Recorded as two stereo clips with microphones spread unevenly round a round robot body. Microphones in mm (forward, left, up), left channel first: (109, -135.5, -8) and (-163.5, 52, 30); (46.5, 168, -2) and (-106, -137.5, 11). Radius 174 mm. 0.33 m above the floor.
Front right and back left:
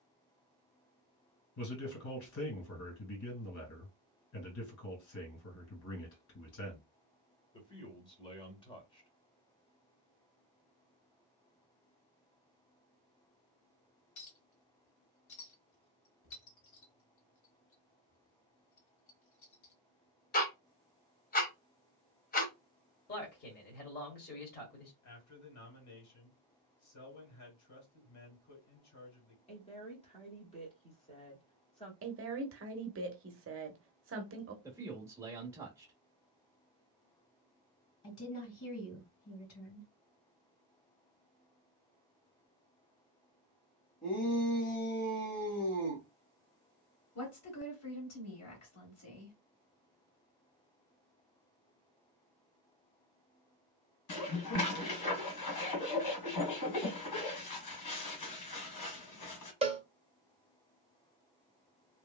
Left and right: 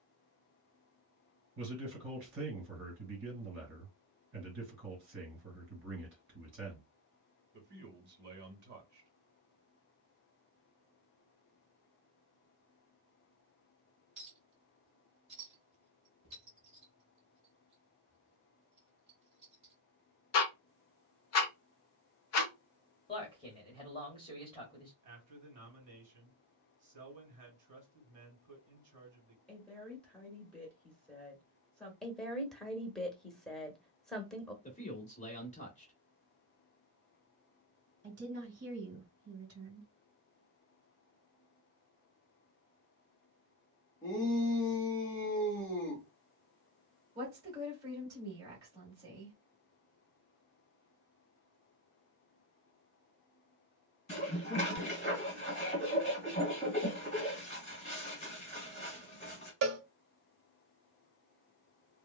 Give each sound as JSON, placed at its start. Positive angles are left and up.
{"t": 1.6, "sound": "a man speaking", "azimuth_deg": -65, "distance_m": 2.0}
{"t": 7.5, "sound": "a man speaking", "azimuth_deg": -85, "distance_m": 1.1}
{"t": 14.2, "sound": "a clink", "azimuth_deg": -40, "distance_m": 1.4}
{"t": 20.3, "sound": "ticking", "azimuth_deg": 25, "distance_m": 0.5}
{"t": 23.1, "sound": "a man speaking", "azimuth_deg": -5, "distance_m": 1.4}
{"t": 25.0, "sound": "a man speaking", "azimuth_deg": -50, "distance_m": 2.0}
{"t": 29.5, "sound": "a woman speaking", "azimuth_deg": -15, "distance_m": 1.5}
{"t": 32.0, "sound": "a woman speaking", "azimuth_deg": 150, "distance_m": 0.9}
{"t": 34.6, "sound": "a man speaking", "azimuth_deg": 60, "distance_m": 1.0}
{"t": 38.0, "sound": "a woman speaking", "azimuth_deg": -60, "distance_m": 2.5}
{"t": 44.0, "sound": "a shout", "azimuth_deg": -5, "distance_m": 1.0}
{"t": 47.1, "sound": "a woman speaking", "azimuth_deg": -40, "distance_m": 1.6}
{"t": 54.1, "sound": "dishes clattering", "azimuth_deg": -5, "distance_m": 1.6}
{"t": 59.6, "sound": "a cowbell", "azimuth_deg": -140, "distance_m": 0.8}